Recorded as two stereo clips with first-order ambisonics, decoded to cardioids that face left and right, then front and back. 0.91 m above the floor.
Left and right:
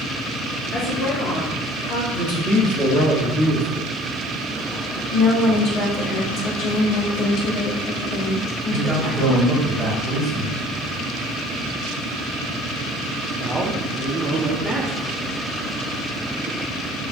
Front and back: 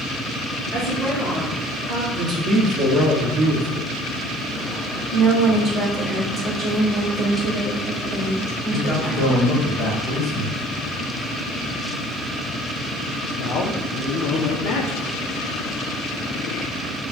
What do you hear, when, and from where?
0.7 s a woman speaking: 130° left, 0.9 m; by 2.0 s 65° left, 1.9 m
2.1 s a man speaking: 95° left, 1.4 m
5.1 s a woman speaking: 110° left, 0.9 m
8.7 s a man speaking: 5° right, 1.2 m
13.4 s a man speaking: 5° right, 0.5 m